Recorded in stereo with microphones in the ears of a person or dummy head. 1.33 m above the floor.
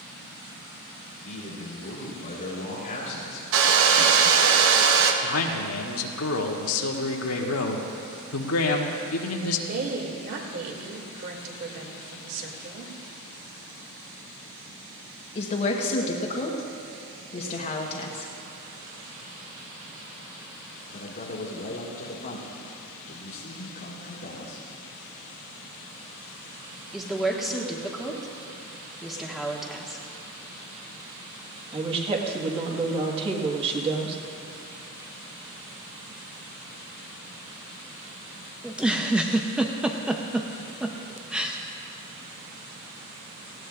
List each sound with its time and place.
1.2 s a man speaking: 45° left (ahead or behind), 4 m
3.5 s a hair dryer: 70° right (ahead or behind), 1.2 m
5.2 s a man speaking: 75° left (ahead or behind), 1.6 m
9.7 s a woman speaking: 55° right (ahead or behind), 2.5 m
15.3 s a woman speaking: 40° left (ahead or behind), 1.2 m
20.9 s a man speaking: 45° left (ahead or behind), 2 m
26.9 s a woman speaking: centre (ahead or behind), 1.5 m
31.7 s a woman speaking: 30° right (ahead or behind), 1.7 m
38.6 s a giggle: 5° right (ahead or behind), 0.7 m